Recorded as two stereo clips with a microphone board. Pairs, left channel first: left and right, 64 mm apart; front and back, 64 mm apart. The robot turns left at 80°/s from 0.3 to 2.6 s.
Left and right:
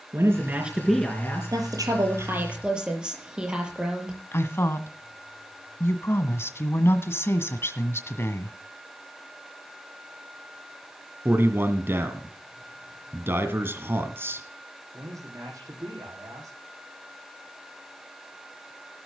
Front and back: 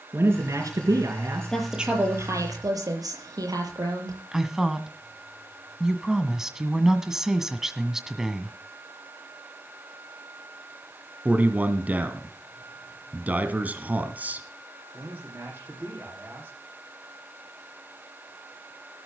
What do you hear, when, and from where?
0.1 s a man speaking: 135° right, 3.5 m; by 1.5 s 125° left, 3.5 m
1.5 s a woman speaking: 80° right, 6 m; by 4.2 s 165° right, 6 m
4.3 s a woman speaking: 100° left, 1.5 m
11.2 s a man speaking: 125° right, 2.0 m
14.9 s a man speaking: 120° right, 9.5 m